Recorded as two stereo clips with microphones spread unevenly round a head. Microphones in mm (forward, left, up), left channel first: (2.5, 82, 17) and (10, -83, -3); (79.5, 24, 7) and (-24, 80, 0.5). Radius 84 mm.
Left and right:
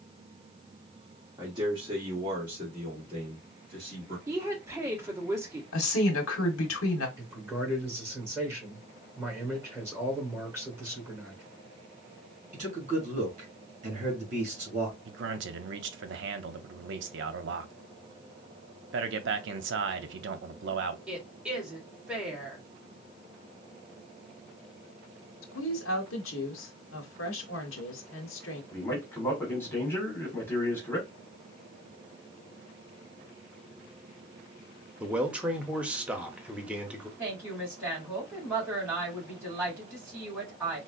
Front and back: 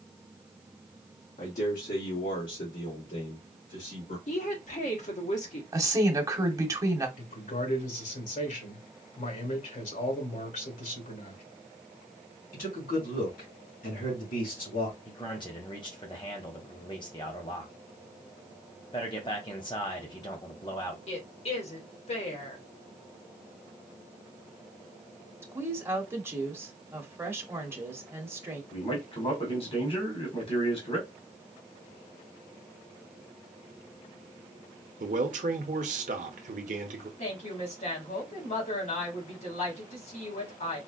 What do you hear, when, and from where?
1.4 s a man speaking: 15° right, 1.2 m; by 4.2 s 30° right, 2.5 m
4.3 s a woman speaking: 10° right, 1.4 m
5.7 s a woman speaking: 90° left, 1.2 m
7.2 s a man speaking: 10° right, 1.9 m
12.5 s a man speaking: 40° right, 2.5 m
15.1 s a man speaking: 95° right, 0.6 m
21.1 s a woman speaking: straight ahead, 1.5 m
25.4 s a woman speaking: 80° left, 1.0 m
28.7 s a man speaking: 15° left, 1.4 m
35.0 s a man speaking: 175° right, 0.6 m
37.2 s a woman speaking: 10° right, 2.5 m